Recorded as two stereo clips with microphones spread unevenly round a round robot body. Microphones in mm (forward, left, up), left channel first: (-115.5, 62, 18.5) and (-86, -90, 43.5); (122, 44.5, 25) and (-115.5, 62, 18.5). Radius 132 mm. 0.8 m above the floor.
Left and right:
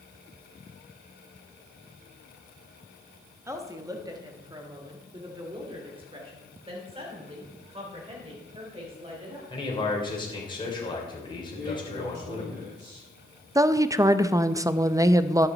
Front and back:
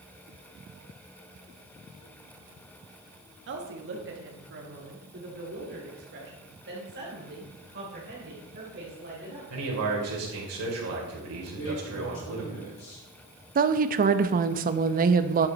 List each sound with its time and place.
3.5 s a woman speaking: 155° right, 1.5 m; by 9.4 s 130° right, 5 m
9.5 s a man speaking: 160° left, 3 m
11.5 s a man speaking: 50° right, 4.5 m
13.6 s a woman speaking: 155° right, 0.6 m